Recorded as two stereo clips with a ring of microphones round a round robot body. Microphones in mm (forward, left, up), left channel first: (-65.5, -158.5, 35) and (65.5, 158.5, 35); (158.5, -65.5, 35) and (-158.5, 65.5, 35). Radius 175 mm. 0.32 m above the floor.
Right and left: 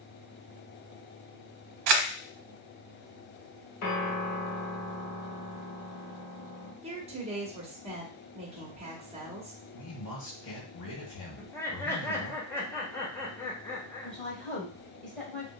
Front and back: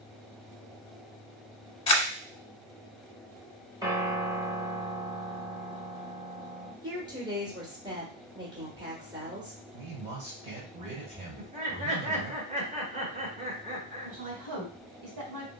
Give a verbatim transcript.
Here, two days were spent making pack saddles. We must get rid of him. Immediately. Which I hope is that my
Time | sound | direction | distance
1.9 | a camera shutter | 50° left | 0.9 m
3.8 | a piano | 125° right | 0.9 m
6.8 | a woman speaking | 105° left | 1.3 m
9.7 | a man speaking | 150° right | 1.6 m
11.4 | laughter | 175° left | 1.1 m
14.0 | a woman speaking | 160° left | 1.5 m